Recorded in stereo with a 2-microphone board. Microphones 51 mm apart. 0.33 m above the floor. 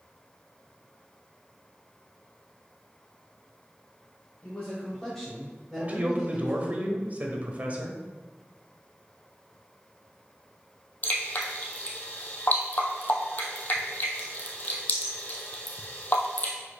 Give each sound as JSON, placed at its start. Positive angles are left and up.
{"t": 4.4, "sound": "a man speaking", "side_deg": 25, "distance_m": 1.7}
{"t": 5.8, "sound": "a man speaking", "side_deg": -35, "distance_m": 1.4}
{"t": 11.0, "sound": "dripping", "side_deg": 35, "distance_m": 1.6}